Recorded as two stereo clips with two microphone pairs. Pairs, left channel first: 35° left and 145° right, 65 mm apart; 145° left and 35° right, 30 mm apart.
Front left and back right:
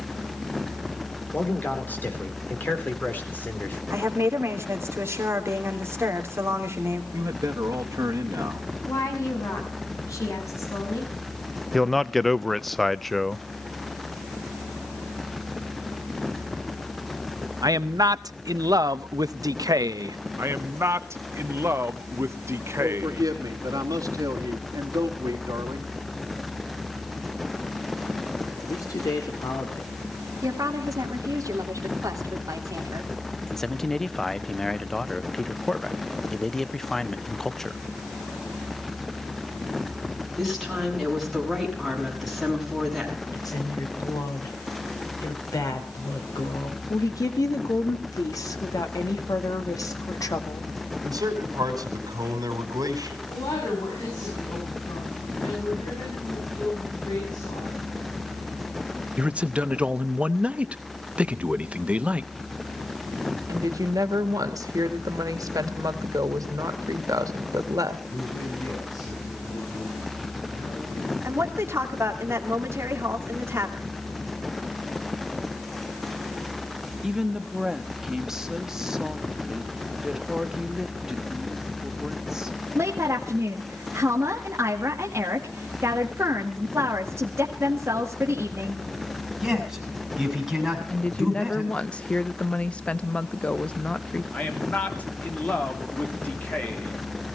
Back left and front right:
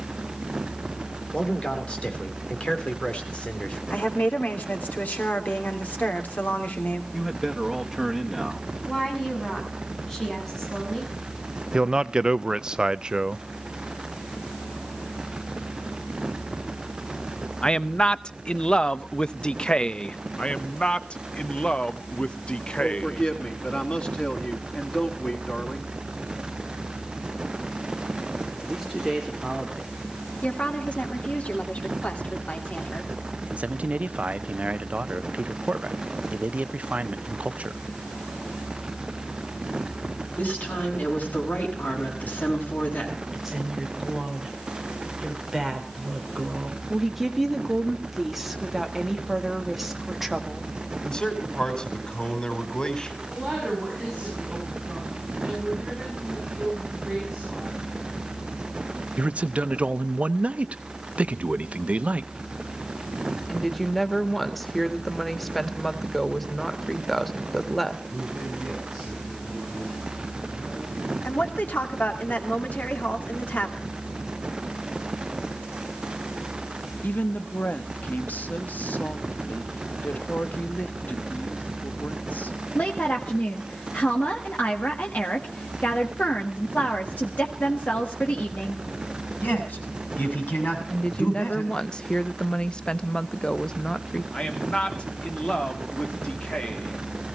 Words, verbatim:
Morgan got up stiffly and carefully brushed the cinders. I have made arrangements to assure our being undisturbed so long as you may... You had better all turn in now. Why do you run? She acts slowly. He'll not get over it, Sideshow. I am not in love with decay. I am not in love with decay. Oh, forgive me, but I must tell you, and don't weep, darling. These two days of holiday. Your father has not refused your mother's request, replied Sandberg. In seventeen eighty-five, he married a daughter of Peter Corbeck, a lady of refinement and culture. This time, it was the right arm of the semaphore that... It's in your blood. Your bad blood, girl. Will he give you the golden fleece without any further risk or trouble? In certain parts of the cone, there were glaciers. The latter were instantly overthrown, and were driven from the field with great slaughter. Spirits have done it all in one night. They can do anything they like. And did you never once hear that the money spent a month ago was not three thousand, but left? And what did they talk about in that momentary halt in the tavern? Even the breath came so softly that hardly lifted beautiful breaths. Late that afternoon, Helma and Ivra and Eric gathered ferns and flowers to deck themselves for the evening. Yes, if he cannot. And did you never better. once hear that the money spent a month ago was not free? I am not in love with decay.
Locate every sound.
1.3 s a man speaking: 95° left, 3.5 m
3.9 s a woman speaking: 165° left, 3 m
7.1 s a man speaking: 130° right, 1.4 m
8.8 s a woman speaking: 70° left, 7 m
11.7 s a man speaking: 45° right, 0.6 m
17.6 s a man speaking: 160° right, 0.7 m
20.4 s a man speaking: 175° right, 0.9 m
22.8 s a man speaking: 165° right, 3.5 m
28.6 s a man speaking: 50° left, 3 m
30.4 s a woman speaking: 175° right, 3 m
33.5 s a man speaking: 45° right, 0.8 m
40.4 s a woman speaking: 120° left, 8 m
43.3 s a woman speaking: 50° left, 4.5 m
46.9 s a woman speaking: 50° left, 2.0 m
51.0 s a man speaking: 155° right, 4 m
53.3 s a woman speaking: 40° left, 8.5 m
59.2 s a man speaking: 75° right, 0.9 m
63.5 s a woman speaking: 130° right, 1.9 m
68.1 s a man speaking: 60° left, 9 m
71.2 s a woman speaking: 165° left, 3 m
77.0 s a woman speaking: 130° left, 1.3 m
82.8 s a woman speaking: 170° left, 1.7 m
89.4 s a man speaking: 130° left, 7 m
90.9 s a woman speaking: 95° left, 0.7 m
94.3 s a man speaking: 95° left, 3 m